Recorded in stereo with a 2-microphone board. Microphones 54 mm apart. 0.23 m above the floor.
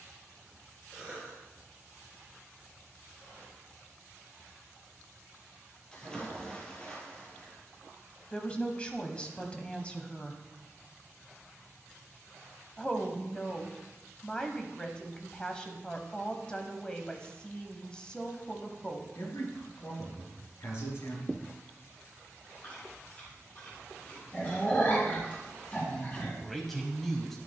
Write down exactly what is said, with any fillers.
There was no choice but to answer her. Oh no, my regret and compassion are all done away by seeing you so full of hope. Every problem has its end. Breaking news.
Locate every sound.
0.9 s a cough: 10° right (ahead or behind), 4 m
3.2 s whispering: 70° left (ahead or behind), 4 m
5.9 s a splash: 15° left (ahead or behind), 2.5 m
8.3 s a woman speaking: 20° left (ahead or behind), 1.1 m
12.8 s a woman speaking: 15° left (ahead or behind), 1.0 m
19.1 s a man speaking: 60° left (ahead or behind), 3 m
21.3 s a thud: 5° left (ahead or behind), 0.5 m
22.6 s chewing: 35° left (ahead or behind), 3 m
26.4 s a man speaking: 5° left (ahead or behind), 1.0 m